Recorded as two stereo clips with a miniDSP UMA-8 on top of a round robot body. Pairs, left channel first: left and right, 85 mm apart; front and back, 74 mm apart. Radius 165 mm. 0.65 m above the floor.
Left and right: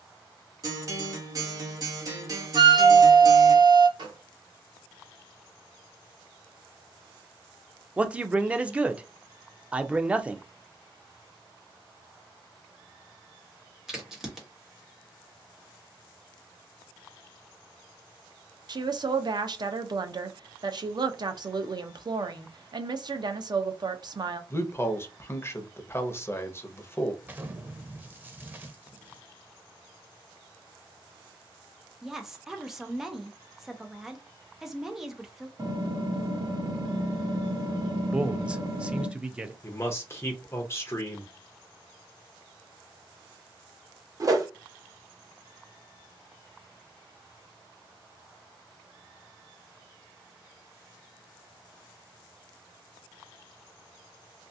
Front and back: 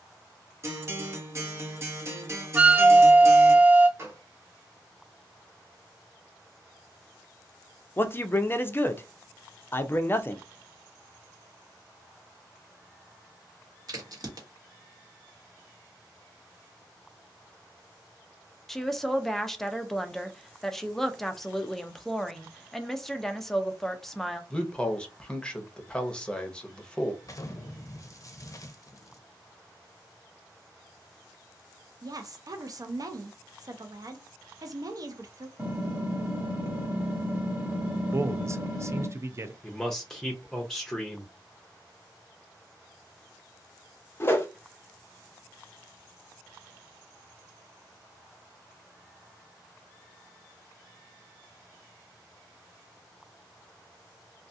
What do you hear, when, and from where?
0.6 s a guitar: 130° right, 1.1 m
2.5 s a flute: 110° right, 0.7 m
4.0 s a gunshot: 120° right, 0.9 m
8.0 s a man speaking: 25° right, 0.6 m
13.9 s a crack: 175° right, 1.4 m
18.7 s a woman speaking: 85° right, 0.7 m
24.5 s a man speaking: 65° left, 0.9 m
27.2 s an explosion: 25° right, 0.8 m
32.0 s a woman speaking: 175° right, 0.8 m
35.6 s typing on a keyboard: 120° right, 2.0 m
38.1 s a man speaking: 160° right, 0.6 m
39.6 s a man speaking: 80° left, 0.8 m
44.2 s a whoosh: 50° right, 0.8 m